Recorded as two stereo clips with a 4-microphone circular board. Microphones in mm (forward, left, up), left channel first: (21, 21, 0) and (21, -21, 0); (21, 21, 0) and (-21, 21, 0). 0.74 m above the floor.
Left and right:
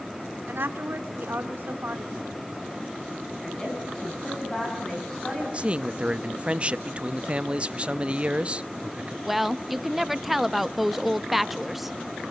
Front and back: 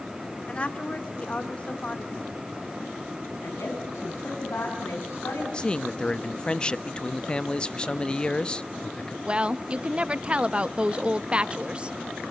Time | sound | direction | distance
0.5 | a woman speaking | 60° right | 1.9 m
3.4 | a woman speaking | 15° left | 7 m
5.5 | a man speaking | 50° right | 0.8 m
9.2 | a woman speaking | 170° right | 0.6 m